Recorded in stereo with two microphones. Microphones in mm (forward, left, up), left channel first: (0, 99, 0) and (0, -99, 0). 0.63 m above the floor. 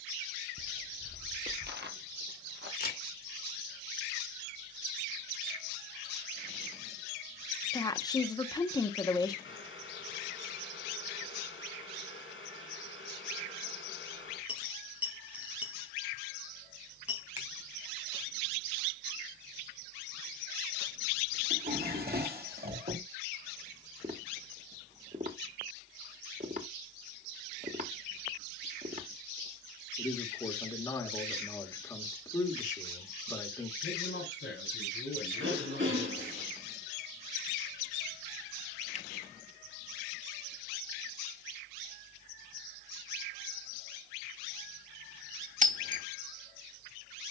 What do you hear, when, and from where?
0.6 s footsteps: 25° right (ahead or behind), 0.8 m; by 2.7 s 70° right (ahead or behind), 1.7 m
2.8 s a camera shutter: 50° left (ahead or behind), 2.5 m
7.7 s a woman speaking: 20° left (ahead or behind), 0.7 m
9.4 s boiling: 80° left, 3.5 m
14.5 s a dropped coin: 5° right (ahead or behind), 2.5 m
17.4 s a finger snap: 15° right (ahead or behind), 2.5 m
21.5 s a drawer: 50° right (ahead or behind), 1.3 m
24.0 s tapping: 40° right (ahead or behind), 1.1 m
30.0 s a man speaking: 15° left (ahead or behind), 1.2 m
33.8 s a man speaking: 70° left (ahead or behind), 3.5 m
35.4 s throat clearing: 80° right, 3 m
38.9 s a finger snap: 35° left (ahead or behind), 1.1 m
45.6 s breaking glass: 40° right (ahead or behind), 0.9 m